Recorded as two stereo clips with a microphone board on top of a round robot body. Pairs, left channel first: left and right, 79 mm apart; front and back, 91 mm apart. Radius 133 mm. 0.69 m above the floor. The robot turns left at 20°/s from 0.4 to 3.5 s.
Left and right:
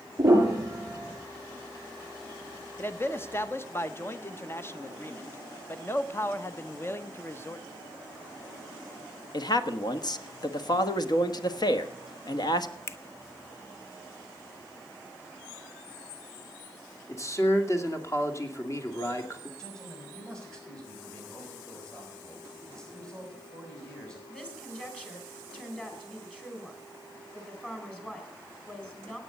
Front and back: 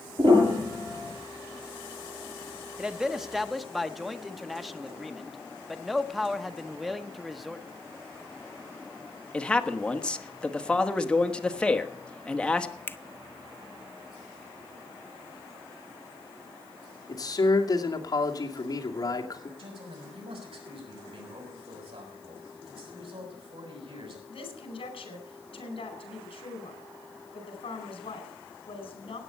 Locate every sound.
0.2 s a piano: 150° right, 8.5 m; by 1.1 s 165° right, 8.5 m
2.8 s a man speaking: 105° left, 0.9 m; by 7.7 s 90° left, 0.9 m
9.3 s a man speaking: 80° left, 1.4 m
12.9 s a finger snap: 55° left, 1.1 m
17.1 s a man speaking: 45° left, 2.5 m
19.6 s a man speaking: 170° left, 7 m
24.3 s a woman speaking: 15° left, 5 m